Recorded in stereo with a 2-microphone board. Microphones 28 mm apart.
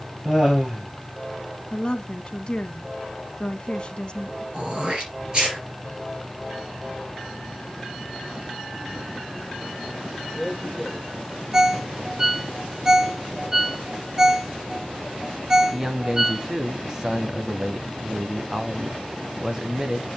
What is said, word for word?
Uh. I love Rachel dearly, though I fear she does not. Young Genji too, son of the late Lady Ali, was admitted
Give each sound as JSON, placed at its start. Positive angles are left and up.
{"t": 0.2, "sound": "laughter", "side_deg": -25, "distance_m": 4.0}
{"t": 1.7, "sound": "a woman speaking", "side_deg": 30, "distance_m": 1.7}
{"t": 4.5, "sound": "throat clearing", "side_deg": -30, "distance_m": 3.5}
{"t": 10.2, "sound": "a man speaking", "side_deg": -5, "distance_m": 6.0}
{"t": 11.5, "sound": "a ringtone", "side_deg": -15, "distance_m": 0.9}
{"t": 15.7, "sound": "a man speaking", "side_deg": -20, "distance_m": 1.2}